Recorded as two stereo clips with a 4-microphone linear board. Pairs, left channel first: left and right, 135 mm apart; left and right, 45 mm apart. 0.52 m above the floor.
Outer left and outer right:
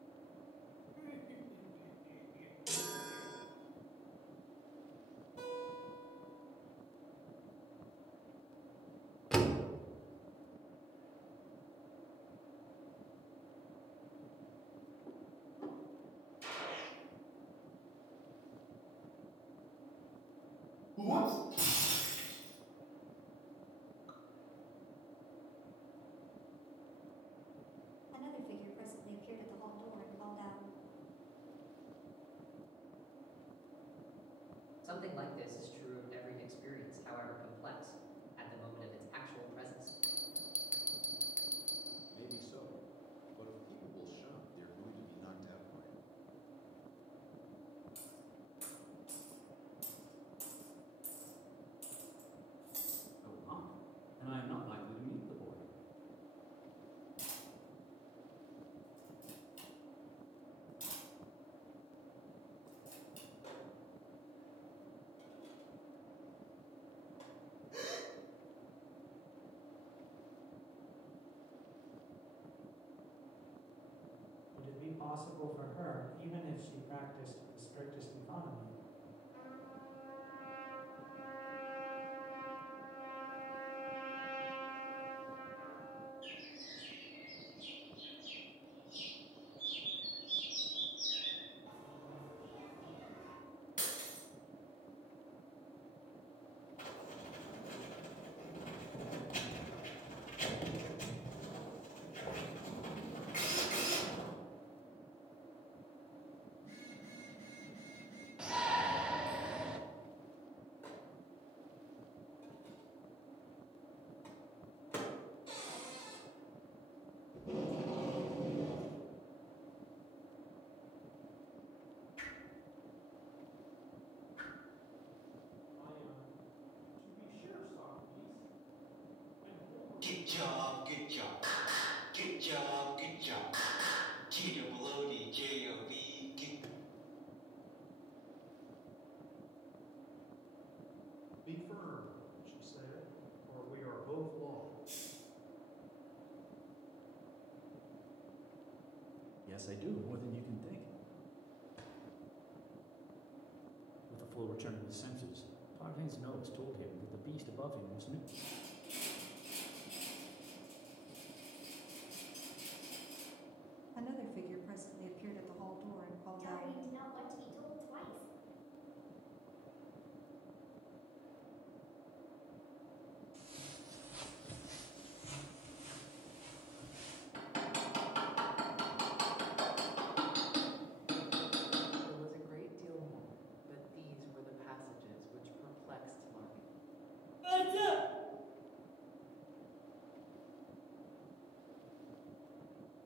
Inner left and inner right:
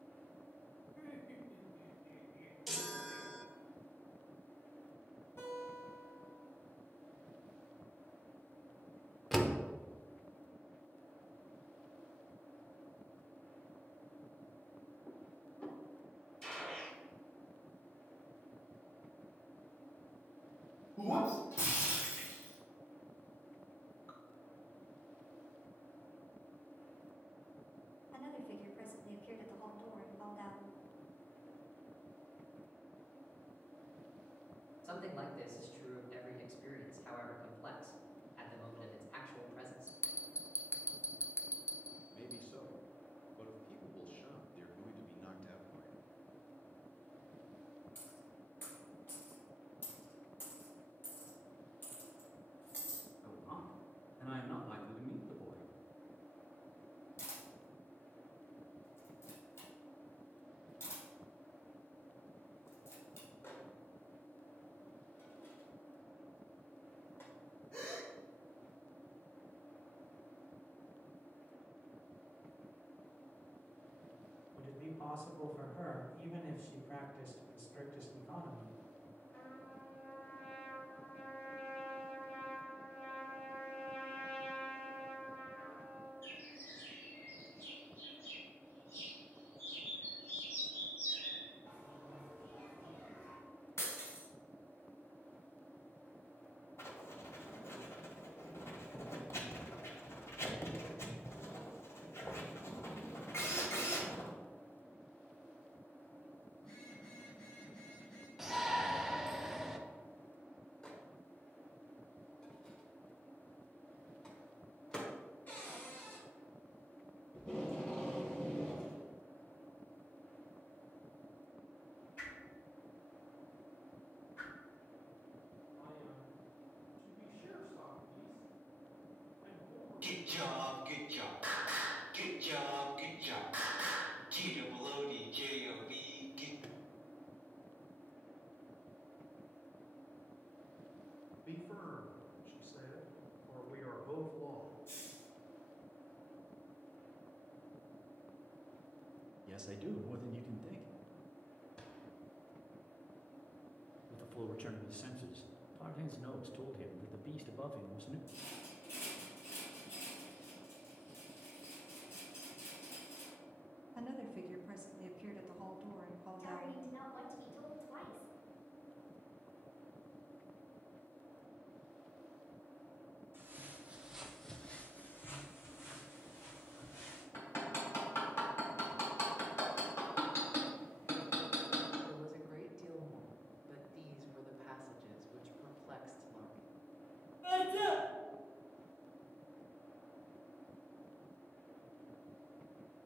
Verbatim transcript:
Whoops! Another figure presently appeared at the hall door and called out. Something like this is true of every experience, however complex, at the moment of its actual presence. Maybe so, but if people will shop, they're going to be knocked out by it. And I am not likely to meet the boy. Would it be possible for her, even if she practiced the strictest economy, Good job, good job. Good job, good job. Tina Maloney, J O D. Good. Be firm, she said, or we are both lost. Yes, I do, more than you can think. With a full return of his senses, Tartain's nose told him that the beast above him was new. Another figure presently appeared at the hall door and called out. Tartain did not want to be told twice. There was a great deal more, but these were the passages which perplexed Larkin. What's up?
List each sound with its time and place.
0.9 s laughter: 25° left (ahead or behind), 1.3 m; by 3.3 s 60° left (ahead or behind), 1.7 m
2.7 s a chime: centre (ahead or behind), 0.9 m
5.4 s a guitar: 60° left (ahead or behind), 2.5 m
9.3 s a door slam: 5° left (ahead or behind), 0.8 m
15.1 s dishes clattering: 25° left (ahead or behind), 0.9 m
16.4 s a gunshot: 10° left (ahead or behind), 1.5 m
21.0 s breaking glass: 75° left (ahead or behind), 3 m
24.1 s dripping: 50° left (ahead or behind), 1.5 m
28.1 s a woman speaking: 40° left (ahead or behind), 1.7 m
34.8 s a man speaking: 30° left (ahead or behind), 3 m
39.9 s a bell: 65° left (ahead or behind), 0.5 m
42.1 s a man speaking: 30° left (ahead or behind), 0.7 m
48.0 s a dropped coin: 50° left (ahead or behind), 2.5 m
53.2 s a man speaking: 35° left (ahead or behind), 2 m
57.2 s a camera shutter: 70° left (ahead or behind), 3 m
63.4 s a microwave: 55° left (ahead or behind), 1.5 m
67.7 s a gasp: 25° left (ahead or behind), 3 m
74.5 s a man speaking: 40° left (ahead or behind), 3 m
79.3 s a trumpet: 40° left (ahead or behind), 2.5 m
86.2 s a bird: 55° left (ahead or behind), 3.5 m
91.7 s a bell: 50° left (ahead or behind), 2.5 m
93.8 s breaking glass: 75° left (ahead or behind), 1.9 m
96.8 s writing: 80° left, 1.3 m
103.3 s a drill: 75° left (ahead or behind), 1.7 m
106.6 s a phone buzzing: 20° left (ahead or behind), 3.5 m
108.4 s a shout: 5° right (ahead or behind), 0.7 m
110.8 s a microwave: 15° left (ahead or behind), 1.5 m
115.5 s a cupboard door: 40° left (ahead or behind), 2 m
117.3 s tape being pulled: 25° left (ahead or behind), 2.0 m
122.2 s a whoosh: 40° left (ahead or behind), 3 m
125.8 s a man speaking: 60° left (ahead or behind), 2.5 m
130.0 s singing: 30° right (ahead or behind), 1.4 m
136.6 s a microwave: 25° right (ahead or behind), 0.7 m
141.4 s a man speaking: 45° left (ahead or behind), 1.5 m
144.9 s a hiss: 60° left (ahead or behind), 1.8 m
149.5 s a man speaking: 15° right (ahead or behind), 0.8 m
151.8 s a gunshot: 20° left (ahead or behind), 0.9 m
154.1 s a man speaking: 25° left (ahead or behind), 0.7 m
158.3 s a rattle: 65° left (ahead or behind), 3 m
163.9 s a woman speaking: 20° right (ahead or behind), 0.8 m
166.4 s a woman speaking: 65° left (ahead or behind), 2 m
173.3 s footsteps: 50° right (ahead or behind), 1.3 m; by 177.2 s 75° left (ahead or behind), 3 m
177.3 s hammering: 65° left (ahead or behind), 2 m
182.1 s a woman speaking: 15° right (ahead or behind), 1.3 m
187.4 s a scream: 50° left (ahead or behind), 1.7 m